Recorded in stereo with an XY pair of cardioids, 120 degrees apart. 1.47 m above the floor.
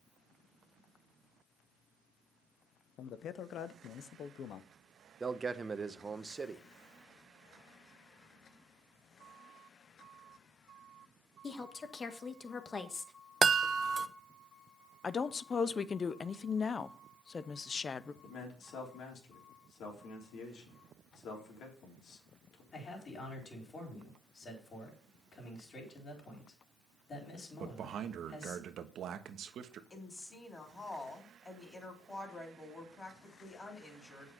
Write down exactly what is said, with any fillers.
From the Petrograd Municipal Duma. They'll get him at his home city. He helped her carefully to her place. I don't suppose we can do anything now, said Missus Shadrook. Demanded self-mastery, self-renunciation, self-forgetfulness. I have the honor to inform you, said Ford, coming straight to the point, that Miss Mona But behind her has... darted a black and swifter. Encina Hall and the inner quadrangle were practically uninjured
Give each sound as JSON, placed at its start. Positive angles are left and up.
{"t": 3.0, "sound": "a man speaking", "azimuth_deg": 60, "distance_m": 0.7}
{"t": 5.2, "sound": "a man speaking", "azimuth_deg": -20, "distance_m": 0.9}
{"t": 11.4, "sound": "a woman speaking", "azimuth_deg": 35, "distance_m": 1.5}
{"t": 13.4, "sound": "a chime", "azimuth_deg": -30, "distance_m": 0.9}
{"t": 15.0, "sound": "a woman speaking", "azimuth_deg": 35, "distance_m": 0.7}
{"t": 18.2, "sound": "a man speaking", "azimuth_deg": 70, "distance_m": 3.5}
{"t": 22.7, "sound": "a man speaking", "azimuth_deg": 45, "distance_m": 4.5}
{"t": 27.6, "sound": "a man speaking", "azimuth_deg": -55, "distance_m": 1.3}
{"t": 29.9, "sound": "a woman speaking", "azimuth_deg": 25, "distance_m": 3.5}